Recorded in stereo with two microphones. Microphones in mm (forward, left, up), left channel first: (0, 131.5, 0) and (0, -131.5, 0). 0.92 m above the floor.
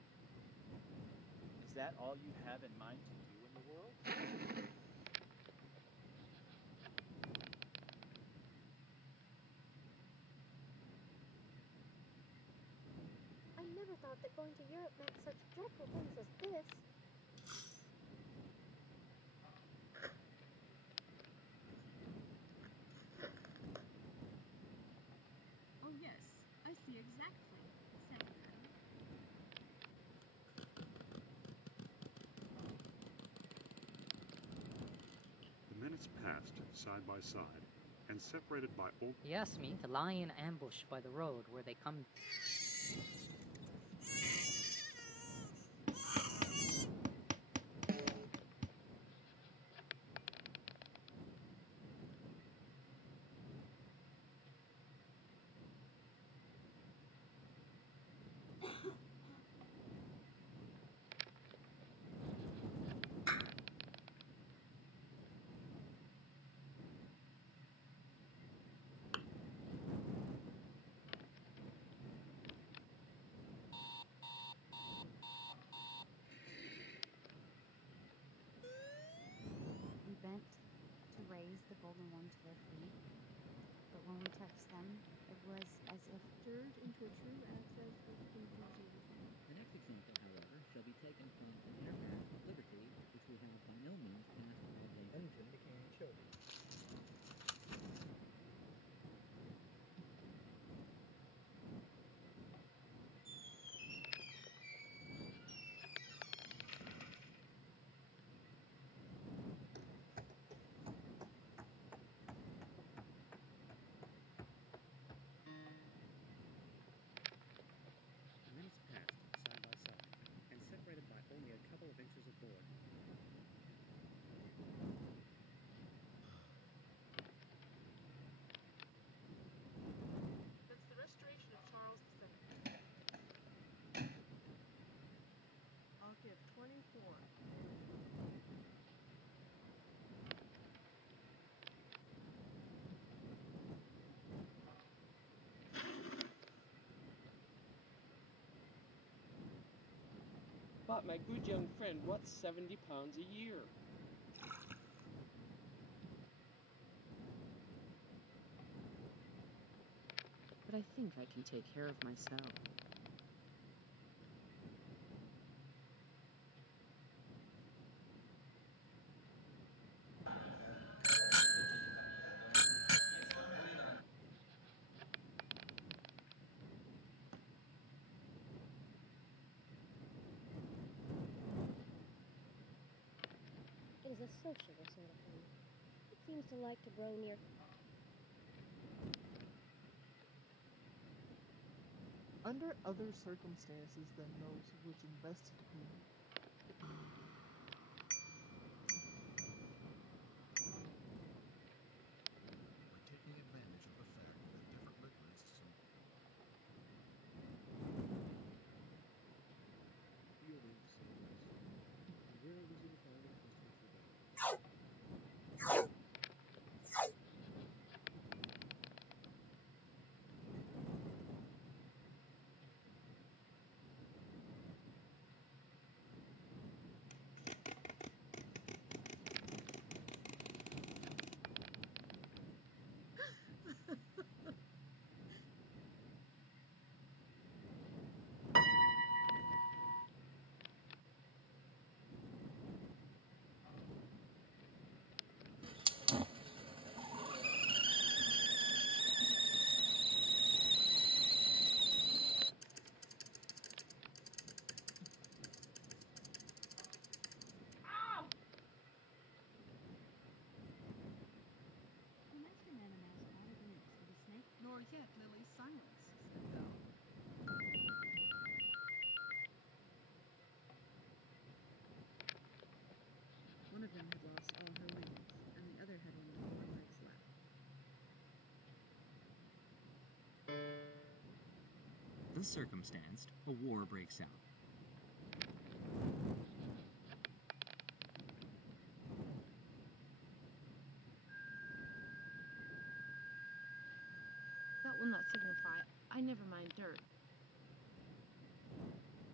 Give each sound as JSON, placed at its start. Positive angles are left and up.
{"t": 1.6, "sound": "a man speaking", "side_deg": -15}
{"t": 4.0, "sound": "a zipper", "side_deg": -35}
{"t": 13.6, "sound": "a woman speaking", "side_deg": 10}
{"t": 17.4, "sound": "a dropped coin", "side_deg": 55}
{"t": 19.9, "sound": "tearing paper", "side_deg": -10}
{"t": 25.8, "sound": "a woman speaking", "side_deg": 50}
{"t": 30.2, "sound": "a zipper", "side_deg": 55}
{"t": 35.7, "sound": "a man speaking", "side_deg": -65}
{"t": 39.2, "sound": "a man speaking", "side_deg": -5}
{"t": 42.2, "sound": "a baby crying", "side_deg": 60}
{"t": 45.9, "sound": "hammering", "side_deg": -30}
{"t": 47.9, "sound": "a snare drum", "side_deg": -35}
{"t": 58.6, "sound": "a cough", "side_deg": 20}
{"t": 63.3, "sound": "a clap", "side_deg": 85}
{"t": 69.1, "sound": "a thud", "side_deg": 70}
{"t": 73.7, "sound": "an alarm clock", "side_deg": 15}
{"t": 76.2, "sound": "dishes clattering", "side_deg": 40}
{"t": 78.6, "sound": "an alarm", "side_deg": 50}
{"t": 80.0, "sound": "a woman speaking", "side_deg": -10}
{"t": 86.4, "sound": "a woman speaking", "side_deg": -50}
{"t": 89.5, "sound": "a man speaking", "side_deg": 65}
{"t": 95.0, "sound": "a man speaking", "side_deg": 40}
{"t": 96.3, "sound": "sawing", "side_deg": 75}
{"t": 103.2, "sound": "a squeak", "side_deg": 75}
{"t": 109.8, "sound": "running footsteps", "side_deg": -40}
{"t": 115.5, "sound": "a piano", "side_deg": 55}
{"t": 118.5, "sound": "a man speaking", "side_deg": 35}
{"t": 126.2, "sound": "breathing", "side_deg": 55}
{"t": 130.7, "sound": "a woman speaking", "side_deg": 75}
{"t": 132.5, "sound": "a door slam", "side_deg": -40}
{"t": 136.0, "sound": "a woman speaking", "side_deg": 55}
{"t": 145.7, "sound": "a zipper", "side_deg": 55}
{"t": 150.9, "sound": "a woman speaking", "side_deg": 25}
{"t": 154.3, "sound": "a splash", "side_deg": -10}
{"t": 160.7, "sound": "a woman speaking", "side_deg": -60}
{"t": 170.3, "sound": "a bicycle bell", "side_deg": 70}
{"t": 177.3, "sound": "a drawer", "side_deg": -60}
{"t": 184.0, "sound": "a woman speaking", "side_deg": 15}
{"t": 192.4, "sound": "a woman speaking", "side_deg": -15}
{"t": 196.8, "sound": "a bicycle bell", "side_deg": 65}
{"t": 202.9, "sound": "a man speaking", "side_deg": 80}
{"t": 210.4, "sound": "a man speaking", "side_deg": 45}
{"t": 214.4, "sound": "tape being pulled", "side_deg": 5}
{"t": 227.1, "sound": "a zipper", "side_deg": 30}
{"t": 233.2, "sound": "a giggle", "side_deg": -15}
{"t": 238.6, "sound": "a piano", "side_deg": -50}
{"t": 245.6, "sound": "a hiss", "side_deg": -20}
{"t": 252.6, "sound": "typing on a keyboard", "side_deg": 55}
{"t": 257.8, "sound": "a shout", "side_deg": 5}
{"t": 262.3, "sound": "a woman speaking", "side_deg": 30}
{"t": 264.6, "sound": "a woman speaking", "side_deg": 65}
{"t": 267.5, "sound": "a ringtone", "side_deg": 50}
{"t": 273.7, "sound": "a woman speaking", "side_deg": 60}
{"t": 280.5, "sound": "a piano", "side_deg": 55}
{"t": 282.3, "sound": "a man speaking", "side_deg": 50}
{"t": 291.3, "sound": "a flute", "side_deg": 55}
{"t": 294.8, "sound": "a woman speaking", "side_deg": -65}